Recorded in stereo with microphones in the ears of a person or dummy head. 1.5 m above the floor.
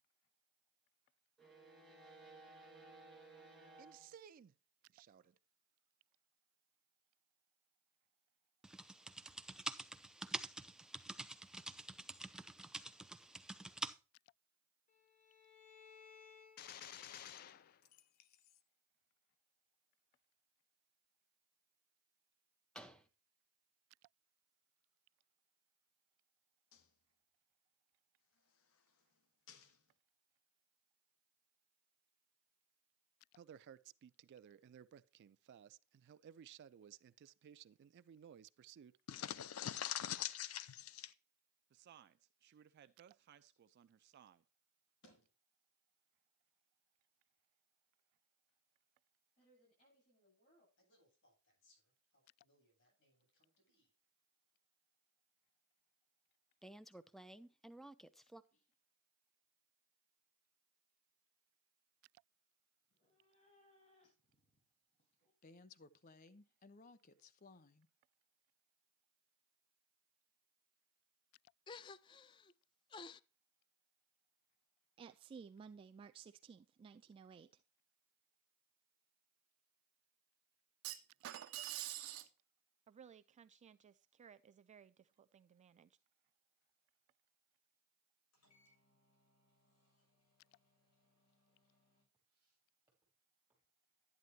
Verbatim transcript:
Insane! He shouted. How their hearts beat together and their breath came fast, and how every shadow was anticipation and every noise pursuit. Besides, she would have had both high schools on her side. Better than anything in the world. I little thought that, sir, how familiar that name would come to be. Bands were playing, and rockets flying. Bands were playing, and rockets flying. At sea, Monday, March sixteenth, nineteen oh eight. A really conscientious curate is a very difficult thing to manage.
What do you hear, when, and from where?
1.4 s a violin: centre (ahead or behind), 3.5 m
3.8 s a man speaking: 45° right (ahead or behind), 0.9 m
8.6 s typing on a keyboard: centre (ahead or behind), 0.6 m
14.9 s a violin: 50° left (ahead or behind), 3.5 m
16.6 s a gunshot: 50° left (ahead or behind), 0.5 m
22.8 s a door slam: 5° left (ahead or behind), 1.0 m
26.7 s a rattle: 75° left (ahead or behind), 1.4 m
33.4 s a man speaking: 60° right (ahead or behind), 0.7 m
39.1 s crumpling: 80° left, 0.5 m
41.7 s a woman speaking: 55° right (ahead or behind), 0.7 m
45.0 s a thud: 70° left (ahead or behind), 4 m
49.4 s a woman speaking: 40° left (ahead or behind), 9.5 m
50.8 s a man speaking: 70° left (ahead or behind), 9.5 m
56.6 s a woman speaking: 5° left (ahead or behind), 0.8 m
58.5 s whispering: 45° left (ahead or behind), 2.5 m
62.8 s a cat meowing: 35° left (ahead or behind), 4 m
65.4 s a woman speaking: 45° left (ahead or behind), 1.0 m
71.7 s a gasp: 25° left (ahead or behind), 0.5 m
75.0 s a woman speaking: 30° right (ahead or behind), 0.5 m
80.8 s a clunk: 70° right (ahead or behind), 1.2 m
82.9 s a woman speaking: 30° right (ahead or behind), 0.6 m
88.3 s a microwave: 85° left, 7 m
92.1 s footsteps: 10° right (ahead or behind), 6.5 m